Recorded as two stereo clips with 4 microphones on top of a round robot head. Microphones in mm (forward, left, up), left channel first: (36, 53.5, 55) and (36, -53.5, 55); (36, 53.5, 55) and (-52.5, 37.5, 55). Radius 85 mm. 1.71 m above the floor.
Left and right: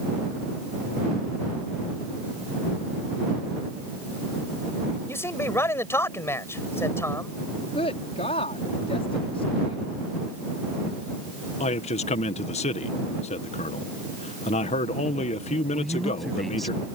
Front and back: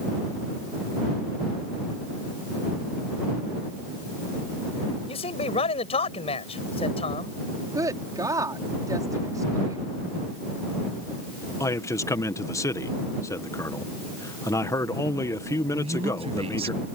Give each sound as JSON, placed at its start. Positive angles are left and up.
{"t": 5.1, "sound": "a man speaking", "azimuth_deg": 20}
{"t": 7.8, "sound": "a woman speaking", "azimuth_deg": 140}
{"t": 11.6, "sound": "a man speaking", "azimuth_deg": 70}
{"t": 15.7, "sound": "a woman speaking", "azimuth_deg": 180}